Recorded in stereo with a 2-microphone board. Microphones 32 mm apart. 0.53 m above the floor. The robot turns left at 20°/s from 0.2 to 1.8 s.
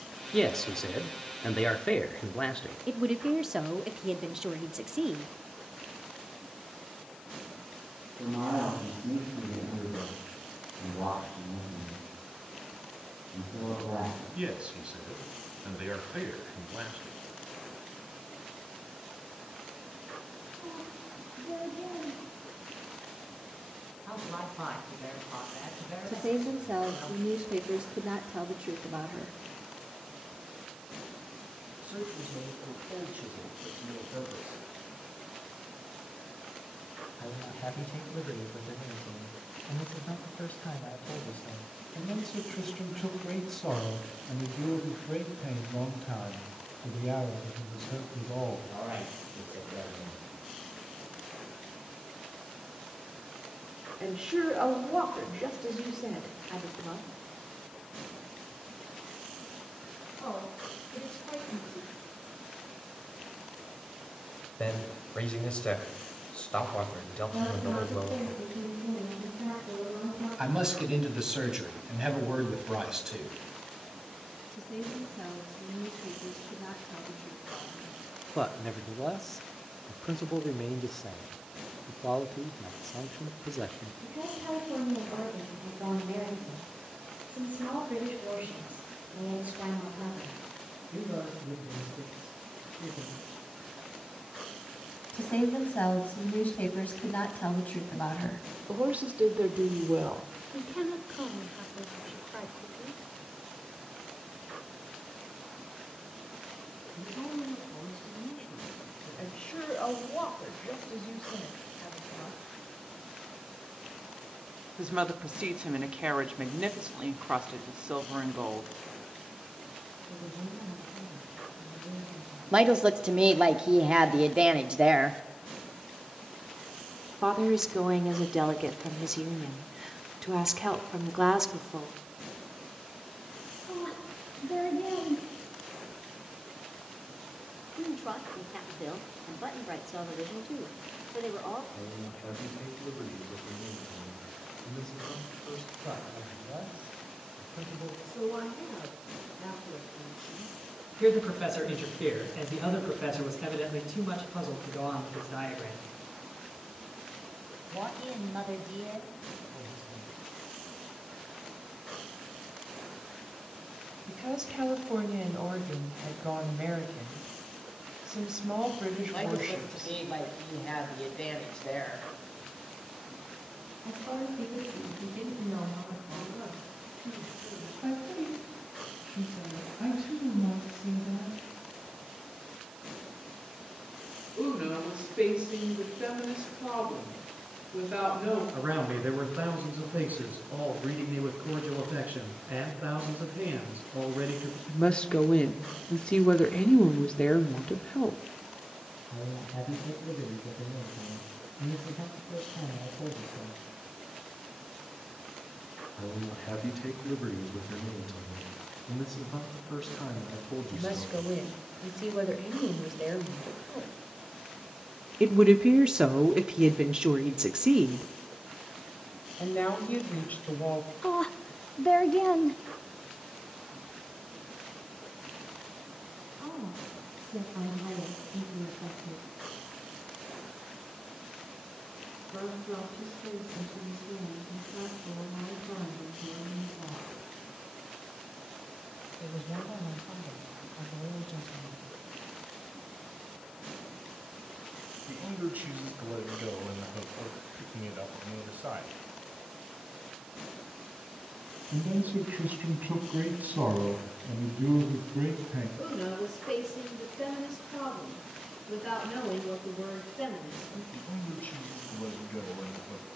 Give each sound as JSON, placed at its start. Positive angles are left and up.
{"t": 0.3, "sound": "a man speaking", "side_deg": 15, "distance_m": 0.9}
{"t": 2.9, "sound": "a woman speaking", "side_deg": -15, "distance_m": 0.6}
{"t": 8.2, "sound": "a man speaking", "side_deg": -75, "distance_m": 8.0}
{"t": 14.3, "sound": "a man speaking", "side_deg": -40, "distance_m": 3.0}
{"t": 20.6, "sound": "a woman speaking", "side_deg": -45, "distance_m": 5.5}
{"t": 24.1, "sound": "a man speaking", "side_deg": -15, "distance_m": 5.5}
{"t": 26.1, "sound": "a woman speaking", "side_deg": -40, "distance_m": 1.1}
{"t": 31.8, "sound": "a man speaking", "side_deg": -55, "distance_m": 3.5}
{"t": 37.2, "sound": "a man speaking", "side_deg": 60, "distance_m": 3.0}
{"t": 42.0, "sound": "a man speaking", "side_deg": 10, "distance_m": 3.0}
{"t": 48.7, "sound": "a man speaking", "side_deg": -65, "distance_m": 9.5}
{"t": 54.0, "sound": "a woman speaking", "side_deg": -25, "distance_m": 1.8}
{"t": 60.2, "sound": "a woman speaking", "side_deg": 30, "distance_m": 5.0}
{"t": 64.6, "sound": "a man speaking", "side_deg": 35, "distance_m": 3.0}
{"t": 67.3, "sound": "a woman speaking", "side_deg": -80, "distance_m": 9.0}
{"t": 70.4, "sound": "a man speaking", "side_deg": -15, "distance_m": 3.0}
{"t": 74.5, "sound": "a woman speaking", "side_deg": -5, "distance_m": 4.5}
{"t": 78.3, "sound": "a man speaking", "side_deg": 10, "distance_m": 0.8}
{"t": 84.0, "sound": "a woman speaking", "side_deg": -55, "distance_m": 8.5}
{"t": 90.9, "sound": "a man speaking", "side_deg": -35, "distance_m": 9.0}
{"t": 95.1, "sound": "a woman speaking", "side_deg": 55, "distance_m": 3.5}
{"t": 98.7, "sound": "a woman speaking", "side_deg": -55, "distance_m": 1.2}
{"t": 100.5, "sound": "a woman speaking", "side_deg": -10, "distance_m": 1.5}
{"t": 107.0, "sound": "a man speaking", "side_deg": 25, "distance_m": 4.0}
{"t": 109.2, "sound": "a woman speaking", "side_deg": 35, "distance_m": 1.8}
{"t": 114.8, "sound": "a woman speaking", "side_deg": -35, "distance_m": 1.0}
{"t": 120.1, "sound": "a woman speaking", "side_deg": -80, "distance_m": 5.5}
{"t": 122.5, "sound": "a woman speaking", "side_deg": -30, "distance_m": 0.7}
{"t": 127.2, "sound": "a woman speaking", "side_deg": -15, "distance_m": 1.2}
{"t": 133.7, "sound": "a woman speaking", "side_deg": 25, "distance_m": 6.5}
{"t": 137.8, "sound": "a woman speaking", "side_deg": 0, "distance_m": 1.4}
{"t": 141.7, "sound": "a man speaking", "side_deg": 20, "distance_m": 5.0}
{"t": 145.8, "sound": "a man speaking", "side_deg": -60, "distance_m": 3.5}
{"t": 148.1, "sound": "a woman speaking", "side_deg": 0, "distance_m": 6.0}
{"t": 151.0, "sound": "a man speaking", "side_deg": -5, "distance_m": 6.0}
{"t": 157.7, "sound": "a man speaking", "side_deg": -30, "distance_m": 3.0}
{"t": 164.1, "sound": "a woman speaking", "side_deg": -20, "distance_m": 2.5}
{"t": 169.1, "sound": "a woman speaking", "side_deg": 25, "distance_m": 5.0}
{"t": 173.8, "sound": "a woman speaking", "side_deg": -75, "distance_m": 6.0}
{"t": 176.1, "sound": "a man speaking", "side_deg": -85, "distance_m": 7.0}
{"t": 177.8, "sound": "a woman speaking", "side_deg": -15, "distance_m": 8.5}
{"t": 184.4, "sound": "a woman speaking", "side_deg": -30, "distance_m": 8.5}
{"t": 188.5, "sound": "a man speaking", "side_deg": -70, "distance_m": 5.0}
{"t": 194.7, "sound": "a woman speaking", "side_deg": 35, "distance_m": 0.9}
{"t": 199.1, "sound": "a man speaking", "side_deg": 20, "distance_m": 3.0}
{"t": 206.0, "sound": "a man speaking", "side_deg": 0, "distance_m": 4.5}
{"t": 210.7, "sound": "a woman speaking", "side_deg": -10, "distance_m": 2.5}
{"t": 215.2, "sound": "a woman speaking", "side_deg": -25, "distance_m": 0.8}
{"t": 219.4, "sound": "a woman speaking", "side_deg": 60, "distance_m": 2.5}
{"t": 221.0, "sound": "a woman speaking", "side_deg": 25, "distance_m": 0.7}
{"t": 226.4, "sound": "a woman speaking", "side_deg": -45, "distance_m": 4.5}
{"t": 232.3, "sound": "a woman speaking", "side_deg": 0, "distance_m": 5.5}
{"t": 239.2, "sound": "a woman speaking", "side_deg": 5, "distance_m": 2.5}
{"t": 245.1, "sound": "a man speaking", "side_deg": -70, "distance_m": 2.5}
{"t": 251.7, "sound": "a man speaking", "side_deg": -70, "distance_m": 3.0}
{"t": 255.8, "sound": "a woman speaking", "side_deg": -5, "distance_m": 5.5}
{"t": 260.9, "sound": "a man speaking", "side_deg": 70, "distance_m": 3.0}